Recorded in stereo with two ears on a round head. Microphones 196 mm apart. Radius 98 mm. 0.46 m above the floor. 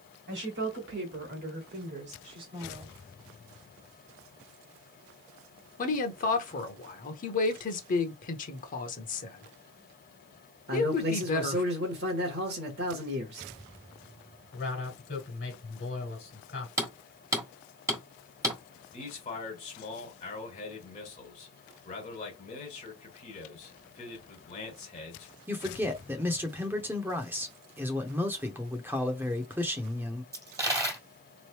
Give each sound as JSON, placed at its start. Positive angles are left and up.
{"t": 0.3, "sound": "a woman speaking", "side_deg": -55, "distance_m": 1.7}
{"t": 5.8, "sound": "a woman speaking", "side_deg": 40, "distance_m": 0.9}
{"t": 10.7, "sound": "a man speaking", "side_deg": -50, "distance_m": 1.1}
{"t": 14.5, "sound": "a man speaking", "side_deg": 45, "distance_m": 2.0}
{"t": 16.8, "sound": "hammering", "side_deg": -15, "distance_m": 1.4}
{"t": 18.9, "sound": "a man speaking", "side_deg": 35, "distance_m": 1.8}
{"t": 25.5, "sound": "a man speaking", "side_deg": -10, "distance_m": 0.8}
{"t": 30.3, "sound": "a dropped coin", "side_deg": -15, "distance_m": 1.7}